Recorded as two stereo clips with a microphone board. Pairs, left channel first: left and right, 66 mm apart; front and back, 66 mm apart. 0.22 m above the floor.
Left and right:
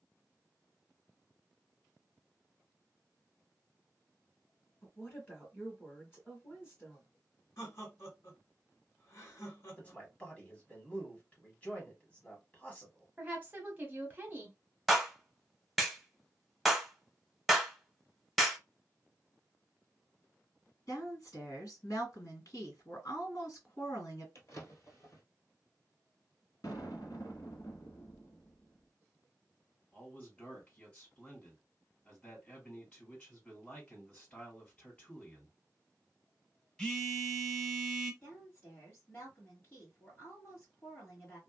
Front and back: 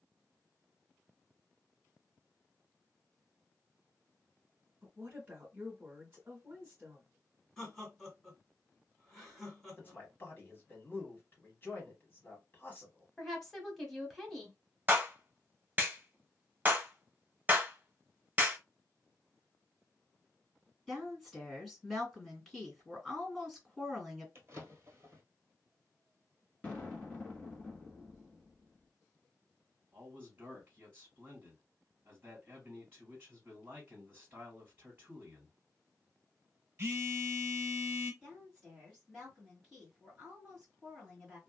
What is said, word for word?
But what about your words of wisdom? Since my body has been moved, to rejoin it is not possible. Perhaps they will give you a penny. Downstairs, Malcolm and Keith were almost quarreling. All was dark yet splendid, as that ebony to which has been likened the style of Tertullian. Downstairs, Malcolm and Keith were almost quarreling about...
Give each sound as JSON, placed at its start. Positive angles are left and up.
{"t": 4.8, "sound": "a woman speaking", "azimuth_deg": 130, "distance_m": 1.3}
{"t": 7.6, "sound": "laughter", "azimuth_deg": 85, "distance_m": 1.8}
{"t": 9.8, "sound": "a man speaking", "azimuth_deg": 30, "distance_m": 1.5}
{"t": 13.2, "sound": "a woman speaking", "azimuth_deg": -85, "distance_m": 1.0}
{"t": 14.9, "sound": "a clap", "azimuth_deg": 180, "distance_m": 0.8}
{"t": 20.9, "sound": "a woman speaking", "azimuth_deg": 80, "distance_m": 1.9}
{"t": 24.4, "sound": "a drawer", "azimuth_deg": 130, "distance_m": 1.2}
{"t": 26.6, "sound": "an explosion", "azimuth_deg": 70, "distance_m": 1.3}
{"t": 29.9, "sound": "a man speaking", "azimuth_deg": 135, "distance_m": 1.9}
{"t": 36.8, "sound": "a phone buzzing", "azimuth_deg": 160, "distance_m": 0.7}
{"t": 38.2, "sound": "a woman speaking", "azimuth_deg": 100, "distance_m": 1.6}